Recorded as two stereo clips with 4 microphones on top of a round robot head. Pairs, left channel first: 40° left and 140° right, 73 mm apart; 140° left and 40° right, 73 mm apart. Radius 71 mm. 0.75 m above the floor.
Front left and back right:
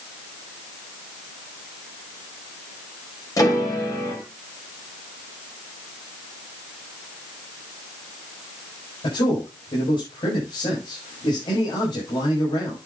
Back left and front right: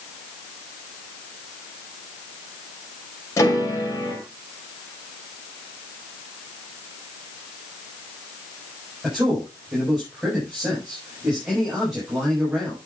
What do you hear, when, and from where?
3.4 s a piano: 85° left, 6 m
9.0 s a man speaking: 40° left, 6.5 m